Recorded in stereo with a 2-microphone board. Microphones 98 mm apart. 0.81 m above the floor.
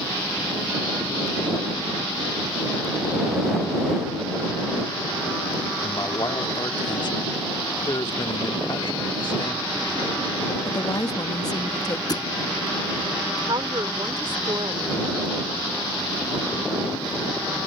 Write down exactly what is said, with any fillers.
In my wild heart answered, there has been an impassioned mistake. But the wise woman seemed to take it. How you're going to spoil me.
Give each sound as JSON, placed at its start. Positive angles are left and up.
{"t": 5.8, "sound": "a man speaking", "side_deg": 45}
{"t": 10.7, "sound": "a woman speaking", "side_deg": 40}
{"t": 12.1, "sound": "a thud", "side_deg": 45}
{"t": 13.5, "sound": "a woman speaking", "side_deg": -50}